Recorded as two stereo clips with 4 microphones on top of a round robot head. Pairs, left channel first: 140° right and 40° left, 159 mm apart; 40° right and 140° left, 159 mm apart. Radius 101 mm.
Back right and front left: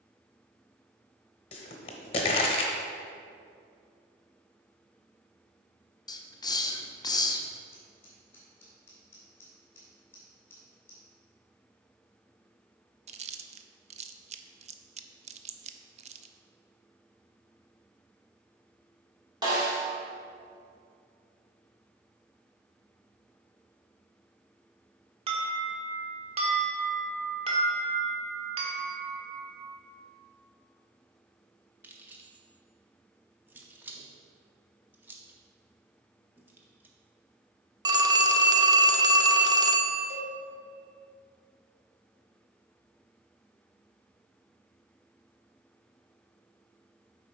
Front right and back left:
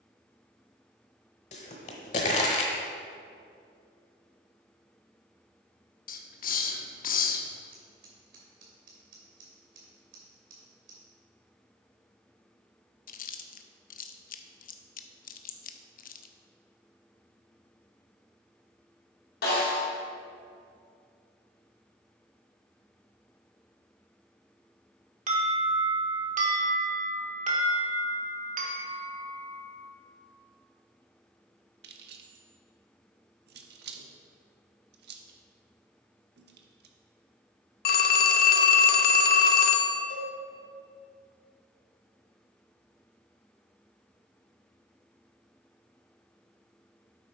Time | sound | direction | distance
1.5 | a pop | 90° right | 0.9 m
6.1 | a hiss | 75° right | 0.6 m
7.7 | scissors | 145° left | 2.5 m
13.1 | chewing | 10° right | 0.5 m
19.4 | a snare drum | 25° right | 2.5 m
25.3 | an alarm | 95° left | 1.4 m
31.8 | keys jangling | 120° left | 0.7 m
37.9 | a phone ringing | 25° right | 0.6 m
40.1 | a cowbell | 5° right | 1.5 m